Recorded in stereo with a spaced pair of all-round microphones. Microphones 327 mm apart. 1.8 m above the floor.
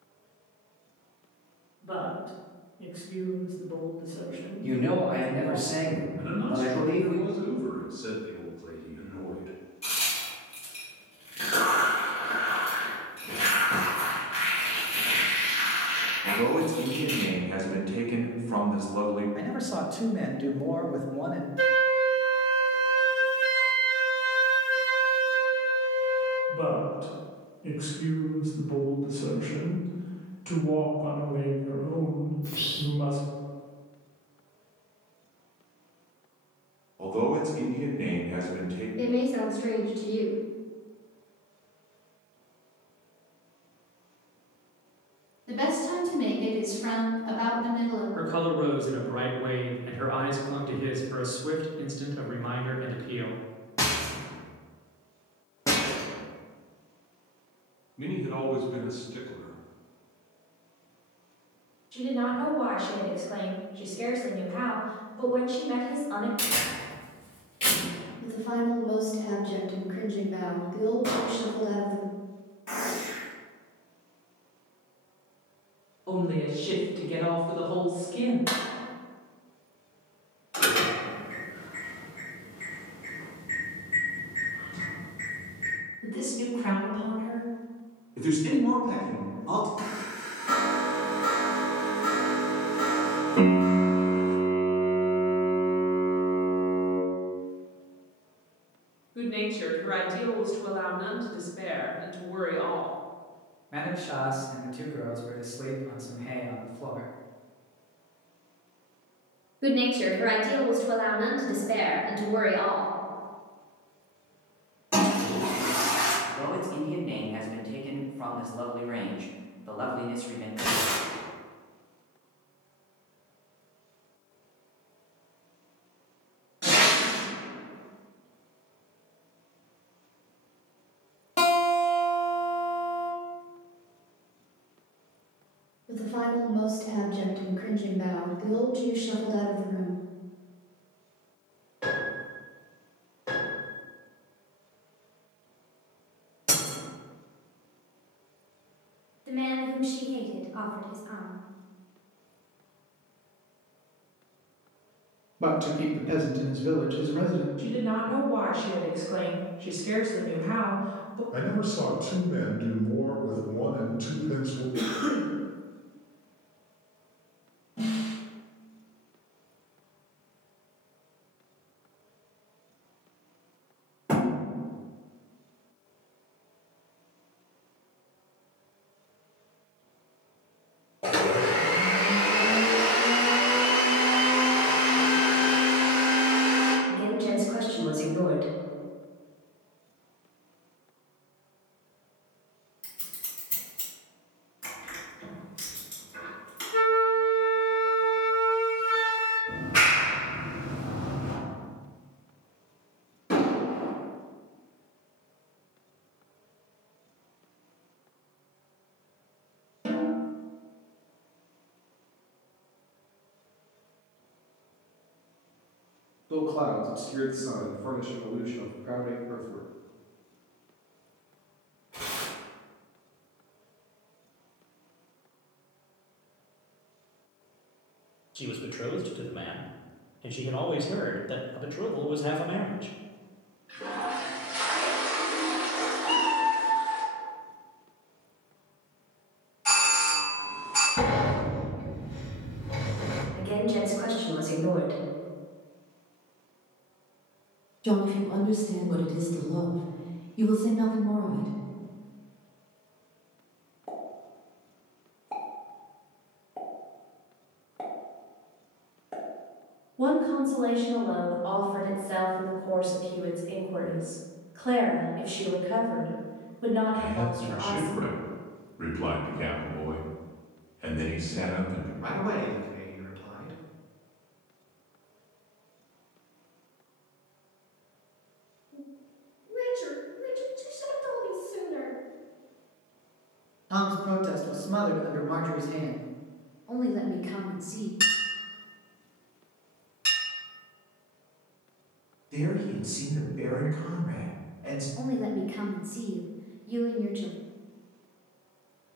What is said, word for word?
But, excuse the bold assertion. You know I have never sang them, and I'm not but sure I believe we was over, said the old lady, annoyed. Although its Indian name has been taken from this lovely... I never saw two men do more with one and... But, excuse the bold assertion, to walk on a way of your own, you must... Although its Indian name has been taken... It may sound strange to you. The best time to make it is from about the middle of... Her color rose in a bright wave, and her eyes clung to his for a swift instant of reminder and appeal. Minnie had always been a stickler. She did not know why she had exclaimed. She scarcely knew how, but when she met his unexpected... With a final, most abject and cringing bow, the old clerk shuffled out of the... Only a shift to get off with a whole skin. With this new crown upon her? If there's any more packing, I'll... Good-natured, her ideal was to allow none to despair and to worry all. Madame Chasse and her two girls were to sleep on some hay on the floor. Good-natured, her ideal was to allow none to despair and to worry all. Though its Indian name has been taken from this lovely range, the loveliness remains. With a final, most abject and cringing bow, the old Jew shuffled out of the room. The man whom she hated offered his arm. But to keep the peasant in his village as a resident. She did not know why she had exclaimed. She scarcely knew how, but... I never saw two men do more with one and two pencils. Dull clouds obscured the sun, furnishing an illusion of crowding earthward. She was betrothed to the man, and she had always heard that a betrothal was half a marriage. Again, Jen's question was ignored. John, if you understand what it is to love, you will say nothing more of it. One consolation alone offered itself in the course of Hewitt's inquiries. Clara, if she recovered, would not have lost her eyes. Shipwreck, replied the cabin boy. And then he sat up and... Right away, the Canadian replied. Richard, Richard, you should have told me sooner. Tom's protest was smothered under Marjorie's hand. Only let me come and see. There he had seen the Baron Conrad, and... Only let me come and see you, you and your children.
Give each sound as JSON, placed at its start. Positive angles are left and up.
{"t": 1.8, "sound": "a woman speaking", "side_deg": -10, "distance_m": 1.4}
{"t": 4.6, "sound": "a man speaking", "side_deg": -25, "distance_m": 1.3}
{"t": 6.2, "sound": "a man speaking", "side_deg": -10, "distance_m": 1.5}
{"t": 9.8, "sound": "a crack", "side_deg": 20, "distance_m": 0.9}
{"t": 16.2, "sound": "a man speaking", "side_deg": -50, "distance_m": 0.6}
{"t": 19.4, "sound": "a man speaking", "side_deg": 0, "distance_m": 0.5}
{"t": 21.6, "sound": "a flute", "side_deg": -40, "distance_m": 0.8}
{"t": 26.5, "sound": "a woman speaking", "side_deg": 20, "distance_m": 1.1}
{"t": 32.4, "sound": "whispering", "side_deg": 10, "distance_m": 0.6}
{"t": 37.0, "sound": "a man speaking", "side_deg": -25, "distance_m": 0.8}
{"t": 39.0, "sound": "a woman speaking", "side_deg": 30, "distance_m": 0.8}
{"t": 45.5, "sound": "a woman speaking", "side_deg": -55, "distance_m": 1.2}
{"t": 48.1, "sound": "a man speaking", "side_deg": -50, "distance_m": 0.6}
{"t": 53.8, "sound": "a rattle", "side_deg": 10, "distance_m": 0.7}
{"t": 58.0, "sound": "a man speaking", "side_deg": 20, "distance_m": 1.3}
{"t": 61.9, "sound": "a woman speaking", "side_deg": 5, "distance_m": 1.6}
{"t": 66.4, "sound": "tearing paper", "side_deg": 15, "distance_m": 1.7}
{"t": 68.2, "sound": "a woman speaking", "side_deg": 35, "distance_m": 0.6}
{"t": 71.0, "sound": "an explosion", "side_deg": 35, "distance_m": 1.3}
{"t": 72.7, "sound": "a gunshot", "side_deg": 65, "distance_m": 1.1}
{"t": 76.1, "sound": "a woman speaking", "side_deg": 25, "distance_m": 1.5}
{"t": 78.5, "sound": "a clap", "side_deg": 5, "distance_m": 0.9}
{"t": 80.5, "sound": "an alarm", "side_deg": 60, "distance_m": 1.5}
{"t": 86.0, "sound": "a woman speaking", "side_deg": 75, "distance_m": 1.2}
{"t": 88.2, "sound": "a man speaking", "side_deg": -20, "distance_m": 1.4}
{"t": 89.8, "sound": "a chime", "side_deg": -25, "distance_m": 1.5}
{"t": 93.4, "sound": "a piano", "side_deg": -15, "distance_m": 1.5}
{"t": 99.2, "sound": "a woman speaking", "side_deg": 35, "distance_m": 0.7}
{"t": 103.7, "sound": "a man speaking", "side_deg": 0, "distance_m": 0.7}
{"t": 109.6, "sound": "a woman speaking", "side_deg": -35, "distance_m": 0.7}
{"t": 114.9, "sound": "a toilet flushing", "side_deg": -5, "distance_m": 1.3}
{"t": 116.2, "sound": "a man speaking", "side_deg": -5, "distance_m": 0.8}
{"t": 120.6, "sound": "tearing paper", "side_deg": 0, "distance_m": 0.9}
{"t": 126.6, "sound": "a whoosh", "side_deg": -35, "distance_m": 1.4}
{"t": 131.4, "sound": "a guitar", "side_deg": 20, "distance_m": 0.8}
{"t": 135.9, "sound": "a woman speaking", "side_deg": 25, "distance_m": 1.7}
{"t": 141.8, "sound": "a piano", "side_deg": -5, "distance_m": 1.3}
{"t": 143.3, "sound": "a piano", "side_deg": 10, "distance_m": 0.9}
{"t": 146.5, "sound": "breaking glass", "side_deg": -25, "distance_m": 1.1}
{"t": 149.3, "sound": "a woman speaking", "side_deg": -55, "distance_m": 0.7}
{"t": 155.4, "sound": "a man speaking", "side_deg": -20, "distance_m": 0.7}
{"t": 157.6, "sound": "a woman speaking", "side_deg": -75, "distance_m": 0.9}
{"t": 161.3, "sound": "a man speaking", "side_deg": 25, "distance_m": 0.7}
{"t": 164.7, "sound": "a cough", "side_deg": -50, "distance_m": 1.1}
{"t": 167.8, "sound": "a snare drum", "side_deg": 20, "distance_m": 1.4}
{"t": 174.1, "sound": "a thud", "side_deg": -5, "distance_m": 1.4}
{"t": 181.0, "sound": "a blender", "side_deg": 15, "distance_m": 0.9}
{"t": 186.9, "sound": "a woman speaking", "side_deg": -40, "distance_m": 1.4}
{"t": 192.8, "sound": "scissors", "side_deg": 80, "distance_m": 1.1}
{"t": 194.6, "sound": "crushing", "side_deg": -35, "distance_m": 1.8}
{"t": 196.7, "sound": "a flute", "side_deg": 25, "distance_m": 1.3}
{"t": 199.5, "sound": "a clap", "side_deg": 55, "distance_m": 1.5}
{"t": 203.3, "sound": "an explosion", "side_deg": 30, "distance_m": 1.6}
{"t": 209.8, "sound": "a snare drum", "side_deg": -20, "distance_m": 0.6}
{"t": 216.3, "sound": "a man speaking", "side_deg": -45, "distance_m": 0.5}
{"t": 221.9, "sound": "tearing paper", "side_deg": 15, "distance_m": 1.6}
{"t": 228.3, "sound": "a man speaking", "side_deg": 15, "distance_m": 0.5}
{"t": 233.7, "sound": "a toilet flushing", "side_deg": -5, "distance_m": 0.6}
{"t": 236.0, "sound": "a cat meowing", "side_deg": 20, "distance_m": 1.0}
{"t": 239.7, "sound": "a doorbell", "side_deg": 5, "distance_m": 1.6}
{"t": 241.0, "sound": "a sliding door", "side_deg": 15, "distance_m": 1.3}
{"t": 243.3, "sound": "a woman speaking", "side_deg": 35, "distance_m": 1.9}
{"t": 247.8, "sound": "a woman speaking", "side_deg": 15, "distance_m": 1.1}
{"t": 253.9, "sound": "a pop", "side_deg": 0, "distance_m": 0.7}
{"t": 260.0, "sound": "a woman speaking", "side_deg": -45, "distance_m": 0.9}
{"t": 266.9, "sound": "a man speaking", "side_deg": 10, "distance_m": 1.1}
{"t": 272.0, "sound": "a man speaking", "side_deg": -45, "distance_m": 1.0}
{"t": 278.7, "sound": "a woman speaking", "side_deg": 45, "distance_m": 0.9}
{"t": 283.7, "sound": "a man speaking", "side_deg": -45, "distance_m": 0.6}
{"t": 286.7, "sound": "a woman speaking", "side_deg": 10, "distance_m": 0.6}
{"t": 288.0, "sound": "a clink", "side_deg": 60, "distance_m": 1.5}
{"t": 292.3, "sound": "a man speaking", "side_deg": -40, "distance_m": 1.5}
{"t": 295.0, "sound": "a woman speaking", "side_deg": -5, "distance_m": 0.5}